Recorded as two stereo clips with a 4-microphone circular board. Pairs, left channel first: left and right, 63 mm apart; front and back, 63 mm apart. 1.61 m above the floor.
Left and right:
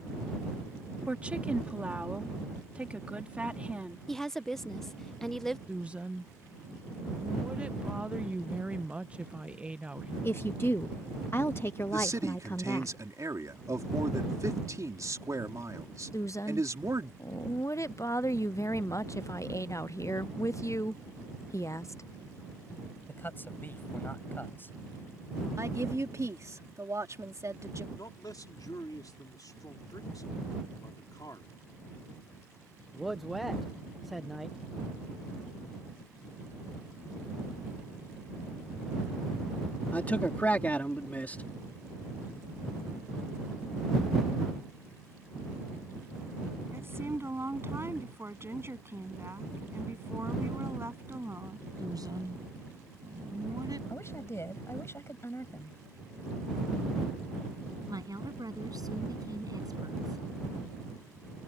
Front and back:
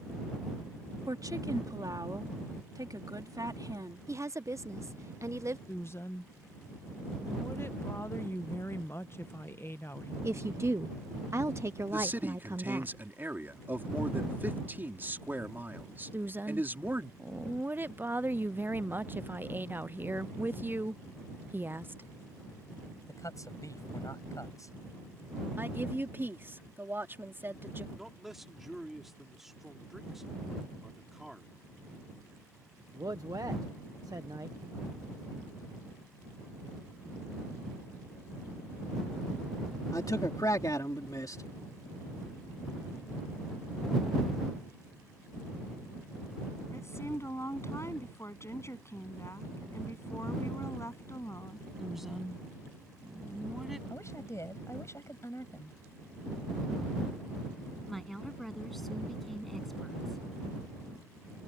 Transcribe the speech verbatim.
For chicken pulao, take a good fat hen. He has a business, and he lives... Susan, would it bother you very much if I ate out here? If you do, I'll take your life when I come back. The city contains an area of more than fifteen square miles. Susan, and is more... Would it bother you very much if I ate out here with you? He asked. The cuts of beef were not cuts. I give you peace, the watchman said to Jim. Not less injurious than the strong drinks are the card. Wood's wet, said Knight. I took a crack at him, but missed. It seemed a long time before Ginger came back, and before we were left alone. Susan, would it... I wish I did. I wish I could unearth him. My elder brothers soon became experts.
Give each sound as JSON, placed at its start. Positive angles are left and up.
{"t": 1.1, "sound": "a woman speaking", "azimuth_deg": -160}
{"t": 4.1, "sound": "a woman speaking", "azimuth_deg": 170}
{"t": 5.7, "sound": "a woman speaking", "azimuth_deg": -30}
{"t": 10.2, "sound": "a woman speaking", "azimuth_deg": 135}
{"t": 11.9, "sound": "a man speaking", "azimuth_deg": -120}
{"t": 16.1, "sound": "a woman speaking", "azimuth_deg": 125}
{"t": 23.1, "sound": "a man speaking", "azimuth_deg": 30}
{"t": 25.6, "sound": "a woman speaking", "azimuth_deg": -125}
{"t": 27.9, "sound": "a man speaking", "azimuth_deg": 95}
{"t": 32.9, "sound": "a man speaking", "azimuth_deg": 180}
{"t": 39.9, "sound": "a man speaking", "azimuth_deg": 25}
{"t": 46.7, "sound": "a woman speaking", "azimuth_deg": -45}
{"t": 51.8, "sound": "a woman speaking", "azimuth_deg": -95}
{"t": 53.9, "sound": "a woman speaking", "azimuth_deg": 40}
{"t": 57.9, "sound": "a woman speaking", "azimuth_deg": -85}